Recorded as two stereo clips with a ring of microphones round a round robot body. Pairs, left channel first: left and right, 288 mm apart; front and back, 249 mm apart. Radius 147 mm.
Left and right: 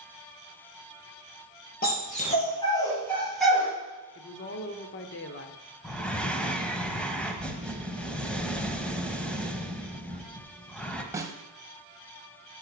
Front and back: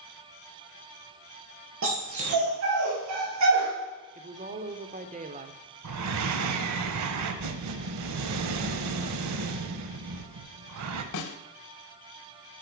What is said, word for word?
It was all over by daylight.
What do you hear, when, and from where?
1.8 s a dog barking: 150° left, 3.5 m; by 3.7 s 175° right, 4 m
4.2 s a woman speaking: 130° left, 1.2 m
5.8 s breathing: 175° left, 0.9 m
11.1 s a snare drum: 10° right, 1.0 m